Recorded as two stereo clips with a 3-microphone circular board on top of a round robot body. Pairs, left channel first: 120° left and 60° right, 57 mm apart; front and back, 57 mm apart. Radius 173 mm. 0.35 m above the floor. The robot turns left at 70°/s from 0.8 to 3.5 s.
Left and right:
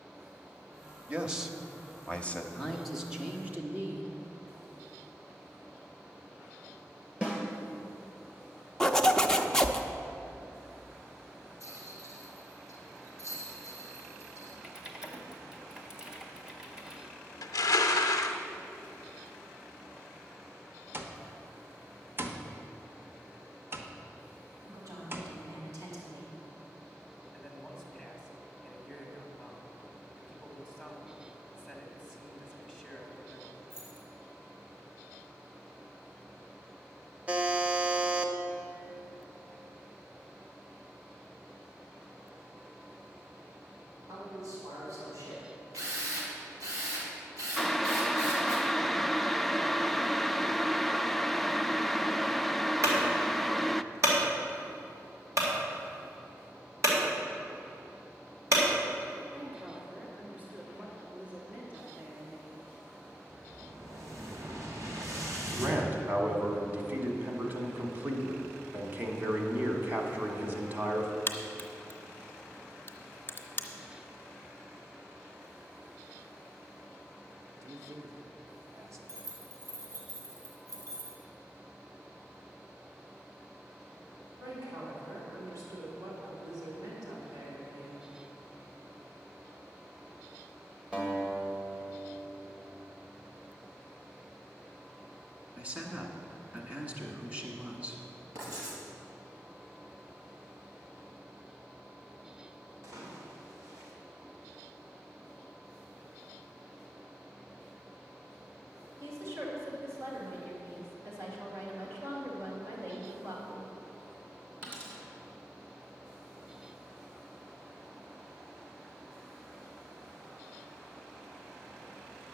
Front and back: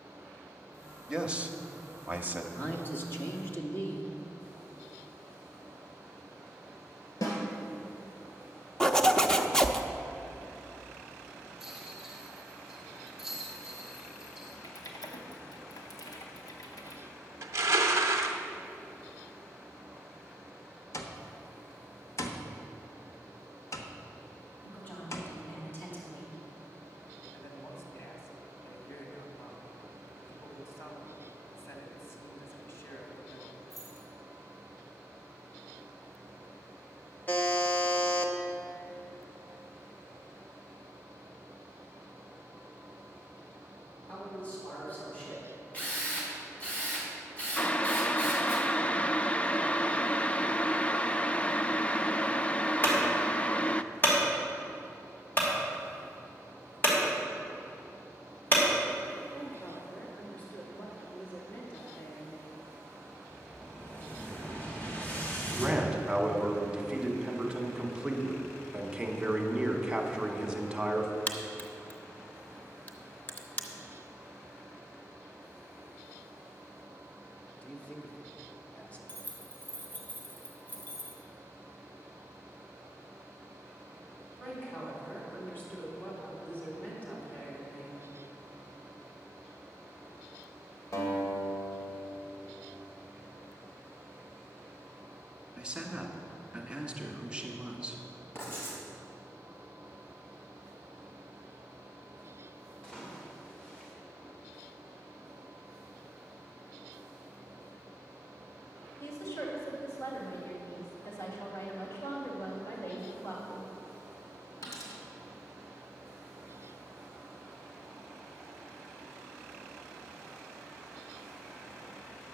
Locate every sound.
1.1 s a man speaking: 110° right, 1.1 m; by 2.4 s 155° left, 1.1 m
2.5 s a man speaking: 50° left, 1.6 m; by 4.1 s 15° right, 1.6 m
7.2 s a snare drum: 5° left, 2 m
8.8 s a zipper: 55° left, 0.9 m
11.6 s a rattle: 90° right, 4 m
14.6 s typing on a keyboard: 15° left, 0.7 m
17.4 s crushing: 140° left, 0.5 m
20.9 s an alarm clock: 15° right, 1.1 m
24.6 s a woman speaking: 50° right, 3.5 m
27.3 s a man speaking: 20° left, 2 m
33.7 s keys jangling: 15° left, 4 m
37.3 s a buzzer: 15° right, 1.4 m
44.1 s a man speaking: 65° right, 3.5 m
45.7 s a drill: 60° right, 3.5 m
47.6 s boiling: 35° left, 0.6 m
52.8 s a clunk: 50° right, 3 m
59.3 s a woman speaking: 20° right, 1.7 m
63.3 s an explosion: 55° right, 2 m
65.6 s a man speaking: 105° right, 1.6 m
71.3 s a crack: 60° left, 0.7 m
77.6 s a man speaking: 60° right, 1.5 m
79.1 s keys jangling: 60° right, 1.8 m
84.4 s a woman speaking: 60° right, 3.5 m
90.9 s a guitar: 10° left, 2.5 m
95.6 s a man speaking: 115° right, 1.7 m
98.3 s writing: 45° right, 4 m
102.8 s a splash: 70° right, 3.5 m
109.0 s a woman speaking: 30° right, 2.5 m
114.6 s a dropped coin: straight ahead, 2.5 m